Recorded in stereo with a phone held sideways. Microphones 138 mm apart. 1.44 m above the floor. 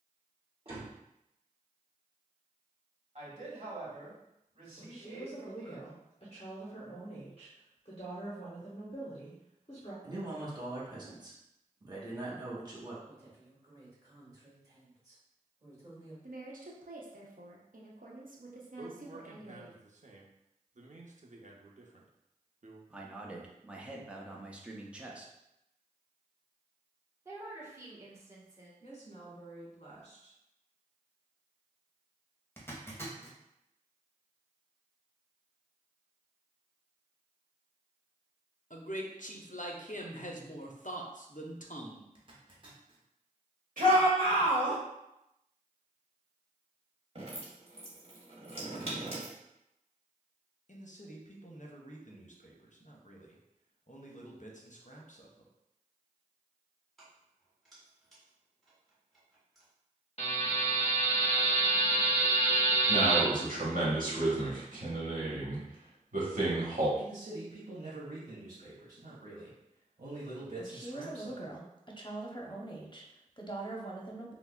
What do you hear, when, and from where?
0.7 s a door slam: 40° right (ahead or behind), 1.7 m
3.1 s a man speaking: 50° right (ahead or behind), 1.9 m
4.8 s a woman speaking: 45° left (ahead or behind), 0.8 m
10.0 s a man speaking: 30° right (ahead or behind), 1.1 m
13.1 s a woman speaking: 25° right (ahead or behind), 1.7 m
16.2 s a woman speaking: 75° right (ahead or behind), 0.8 m
18.8 s a man speaking: 60° right (ahead or behind), 0.6 m
22.9 s a man speaking: 10° right (ahead or behind), 0.6 m
27.2 s a woman speaking: 20° right (ahead or behind), 1.0 m
28.8 s a woman speaking: 50° left (ahead or behind), 1.2 m
32.6 s a zipper: 15° left (ahead or behind), 0.8 m
38.7 s a man speaking: 65° left (ahead or behind), 0.5 m
42.1 s a zipper: 35° right (ahead or behind), 0.7 m
43.8 s a shout: 70° right (ahead or behind), 1.2 m
47.1 s dripping: 40° right (ahead or behind), 1.3 m
50.7 s a man speaking: 60° left (ahead or behind), 0.6 m
57.0 s keys jangling: centre (ahead or behind), 1.6 m
60.2 s a buzzer: 45° left (ahead or behind), 0.9 m
62.9 s a man speaking: 70° right (ahead or behind), 1.3 m
67.0 s a man speaking: 60° right (ahead or behind), 1.5 m
70.6 s a woman speaking: 35° left (ahead or behind), 0.6 m